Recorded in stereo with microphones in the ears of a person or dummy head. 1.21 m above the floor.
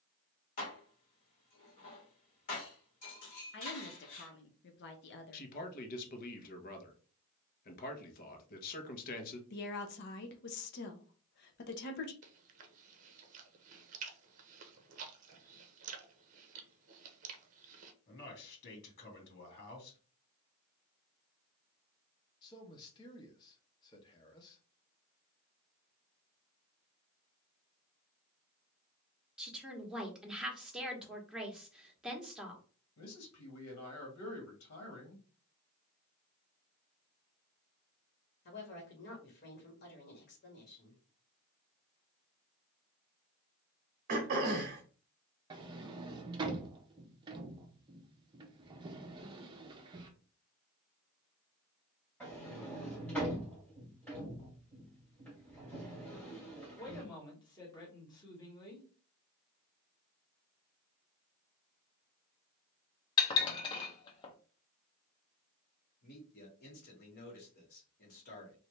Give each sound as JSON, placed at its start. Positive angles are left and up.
{"t": 0.6, "sound": "dishes clattering", "side_deg": 45, "distance_m": 2.0}
{"t": 3.5, "sound": "a woman speaking", "side_deg": 50, "distance_m": 0.7}
{"t": 5.3, "sound": "a man speaking", "side_deg": 45, "distance_m": 1.1}
{"t": 9.5, "sound": "a woman speaking", "side_deg": 55, "distance_m": 0.9}
{"t": 12.2, "sound": "chewing", "side_deg": -40, "distance_m": 0.8}
{"t": 18.1, "sound": "a man speaking", "side_deg": 50, "distance_m": 1.8}
{"t": 22.4, "sound": "a man speaking", "side_deg": 20, "distance_m": 1.1}
{"t": 29.4, "sound": "a woman speaking", "side_deg": -5, "distance_m": 1.2}
{"t": 33.0, "sound": "a man speaking", "side_deg": 75, "distance_m": 1.7}
{"t": 38.5, "sound": "a woman speaking", "side_deg": 50, "distance_m": 2.0}
{"t": 44.1, "sound": "throat clearing", "side_deg": -30, "distance_m": 0.9}
{"t": 45.5, "sound": "a sliding door", "side_deg": -25, "distance_m": 0.8}
{"t": 52.2, "sound": "a sliding door", "side_deg": 5, "distance_m": 2.0}
{"t": 56.8, "sound": "a man speaking", "side_deg": 20, "distance_m": 2.0}
{"t": 63.2, "sound": "dishes clattering", "side_deg": 25, "distance_m": 0.9}
{"t": 66.0, "sound": "a man speaking", "side_deg": 50, "distance_m": 2.0}